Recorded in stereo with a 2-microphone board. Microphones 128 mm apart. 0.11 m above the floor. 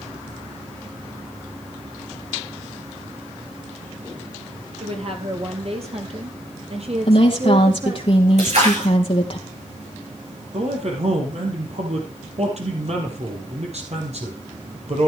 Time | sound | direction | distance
4.8 | a woman speaking | 55° right (ahead or behind) | 3 m
7.1 | a woman speaking | 45° left (ahead or behind) | 3.5 m
8.4 | a splash | 60° right (ahead or behind) | 7.5 m
10.5 | a man speaking | 55° right (ahead or behind) | 4 m